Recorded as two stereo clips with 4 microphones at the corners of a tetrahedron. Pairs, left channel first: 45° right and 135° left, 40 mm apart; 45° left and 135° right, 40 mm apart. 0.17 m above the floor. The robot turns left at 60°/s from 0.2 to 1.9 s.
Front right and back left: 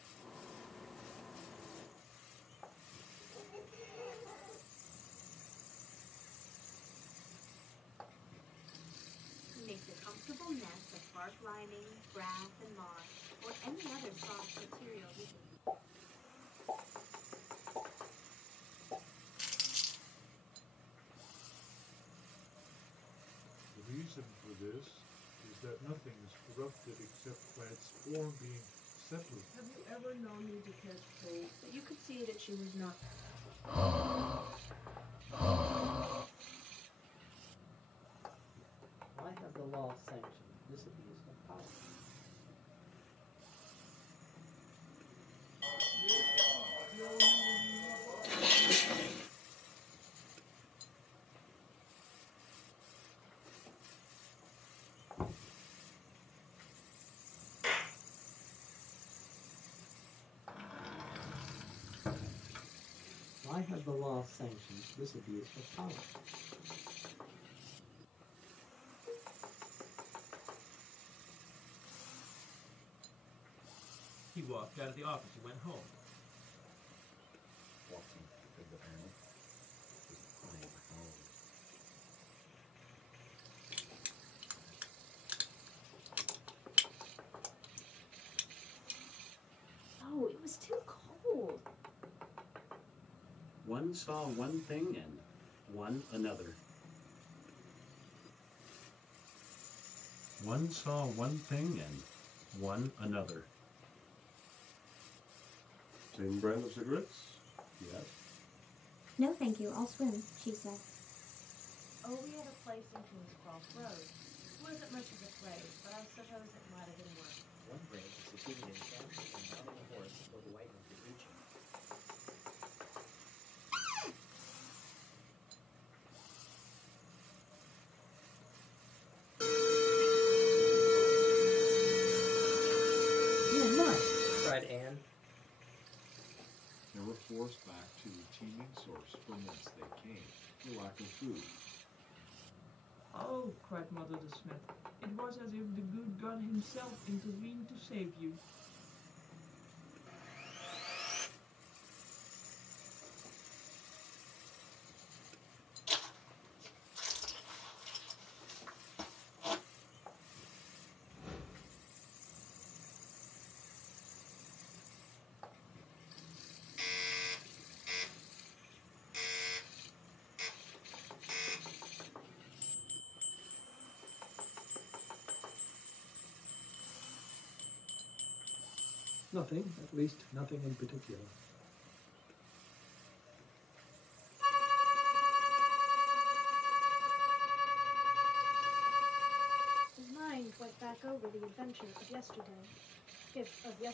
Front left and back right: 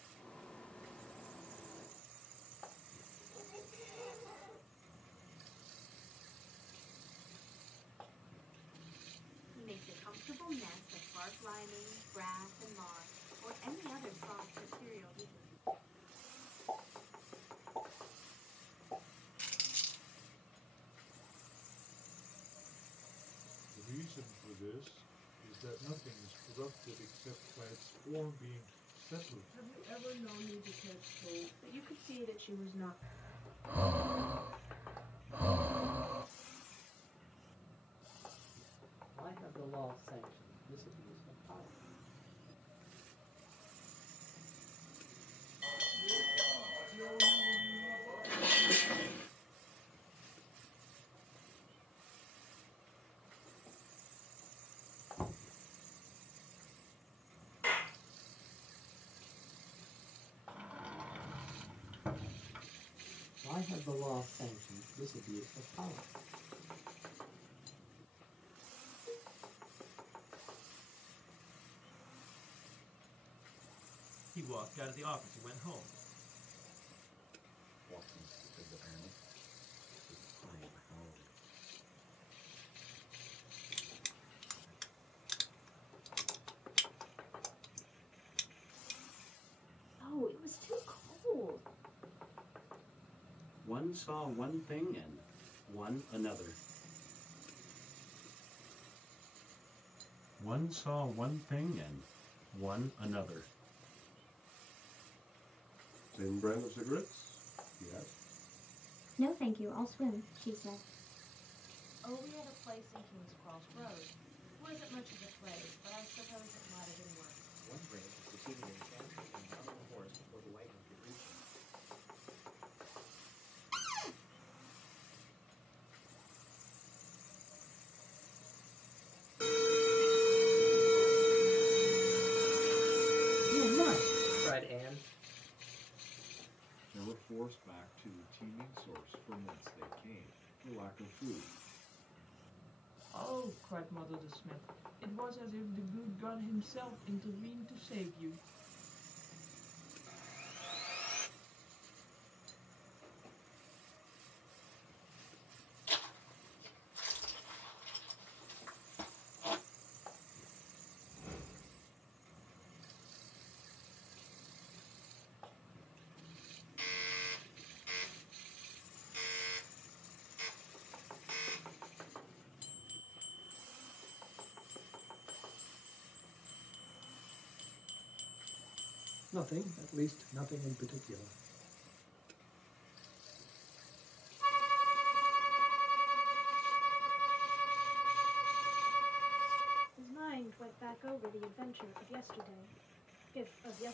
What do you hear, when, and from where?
3.2 s a squeak: 20° right, 1.2 m
9.6 s a woman speaking: 75° right, 1.7 m
15.7 s a pop: 60° left, 1.8 m
19.4 s crumpling: 50° left, 1.7 m
23.7 s a man speaking: 105° left, 1.7 m
29.5 s a woman speaking: 55° left, 2 m
31.6 s a woman speaking: 35° left, 2.5 m
33.0 s breathing: 165° right, 0.6 m
39.1 s a man speaking: 25° left, 2.0 m
45.6 s a bell: 70° right, 0.8 m
48.2 s a sneeze: 35° left, 2.5 m
55.2 s knocking: 90° left, 0.7 m
57.6 s a clap: 45° left, 1.8 m
60.5 s a sliding door: 160° right, 0.9 m
63.4 s a man speaking: 35° left, 1.2 m
69.0 s a cowbell: 50° left, 2.5 m
74.3 s a man speaking: 155° left, 1.4 m
77.9 s a man speaking: 55° left, 3 m
83.7 s crushing: 120° left, 0.7 m
90.0 s a woman speaking: 55° left, 1.9 m
93.6 s a man speaking: 55° left, 1.8 m
100.4 s a man speaking: 160° right, 1.5 m
106.1 s a man speaking: 75° left, 2 m
109.2 s a woman speaking: 65° left, 1.7 m
112.0 s a woman speaking: 25° right, 1.7 m
117.6 s a man speaking: 50° left, 2 m
123.7 s a cupboard door: 125° left, 0.7 m
129.4 s an alarm: straight ahead, 1.7 m
133.5 s a man speaking: 25° left, 1.8 m
136.9 s a man speaking: 60° left, 2.5 m
143.1 s a woman speaking: 110° right, 1.1 m
150.1 s sawing: 30° left, 1.5 m
155.9 s a zipper: 35° left, 2 m
161.1 s a whoosh: 60° left, 2.5 m
166.8 s a doorbell: 55° left, 3 m
172.6 s a bell: 85° right, 0.9 m
179.3 s a man speaking: 5° right, 1.3 m
184.4 s a violin: 55° left, 0.6 m
190.0 s a woman speaking: 35° left, 2 m